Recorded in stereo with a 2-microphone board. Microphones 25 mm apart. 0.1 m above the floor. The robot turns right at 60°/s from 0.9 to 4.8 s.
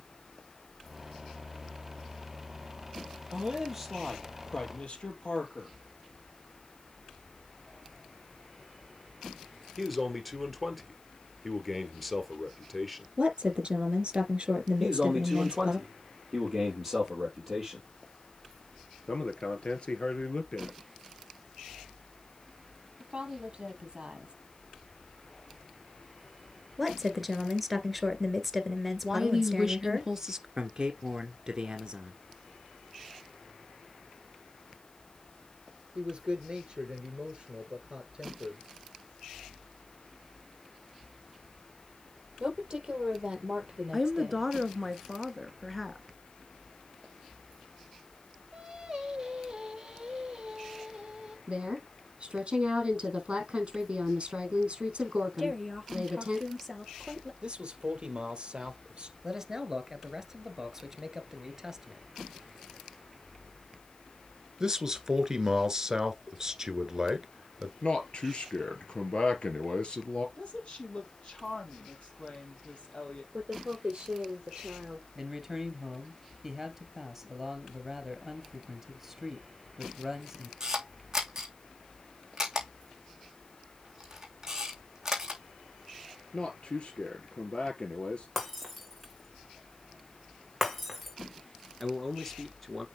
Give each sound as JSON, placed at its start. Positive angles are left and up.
{"t": 3.3, "sound": "a man speaking", "azimuth_deg": -40, "distance_m": 3.0}
{"t": 9.8, "sound": "a man speaking", "side_deg": 0, "distance_m": 1.6}
{"t": 13.2, "sound": "a woman speaking", "side_deg": -45, "distance_m": 3.0}
{"t": 14.8, "sound": "a man speaking", "side_deg": -5, "distance_m": 3.5}
{"t": 19.1, "sound": "a man speaking", "side_deg": 45, "distance_m": 1.6}
{"t": 23.0, "sound": "a woman speaking", "side_deg": -40, "distance_m": 3.5}
{"t": 26.8, "sound": "a woman speaking", "side_deg": -5, "distance_m": 1.8}
{"t": 29.0, "sound": "a woman speaking", "side_deg": -20, "distance_m": 1.2}
{"t": 30.6, "sound": "a man speaking", "side_deg": -35, "distance_m": 1.3}
{"t": 36.0, "sound": "a man speaking", "side_deg": -35, "distance_m": 5.5}
{"t": 42.4, "sound": "a woman speaking", "side_deg": -25, "distance_m": 4.0}
{"t": 43.9, "sound": "a woman speaking", "side_deg": 0, "distance_m": 1.1}
{"t": 48.5, "sound": "singing", "side_deg": -15, "distance_m": 3.0}
{"t": 51.5, "sound": "a woman speaking", "side_deg": -40, "distance_m": 3.5}
{"t": 55.4, "sound": "a woman speaking", "side_deg": 5, "distance_m": 1.8}
{"t": 57.4, "sound": "a man speaking", "side_deg": -40, "distance_m": 2.0}
{"t": 59.2, "sound": "a man speaking", "side_deg": -20, "distance_m": 1.6}
{"t": 64.6, "sound": "a man speaking", "side_deg": -25, "distance_m": 1.5}
{"t": 67.8, "sound": "a man speaking", "side_deg": 45, "distance_m": 2.5}
{"t": 70.4, "sound": "a woman speaking", "side_deg": 55, "distance_m": 3.5}
{"t": 73.3, "sound": "a woman speaking", "side_deg": -35, "distance_m": 2.5}
{"t": 75.2, "sound": "a man speaking", "side_deg": -10, "distance_m": 1.7}
{"t": 80.6, "sound": "a camera shutter", "side_deg": -20, "distance_m": 3.0}
{"t": 86.3, "sound": "a man speaking", "side_deg": 40, "distance_m": 2.0}
{"t": 88.4, "sound": "breaking glass", "side_deg": 10, "distance_m": 2.5}
{"t": 91.8, "sound": "a man speaking", "side_deg": 10, "distance_m": 1.3}